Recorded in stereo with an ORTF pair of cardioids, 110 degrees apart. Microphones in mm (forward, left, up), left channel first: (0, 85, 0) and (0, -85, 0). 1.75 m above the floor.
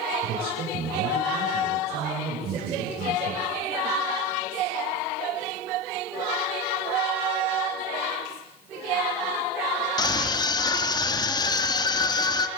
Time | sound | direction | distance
0.2 | a man speaking | 70° right | 9.5 m
10.0 | a scream | 25° left | 3.5 m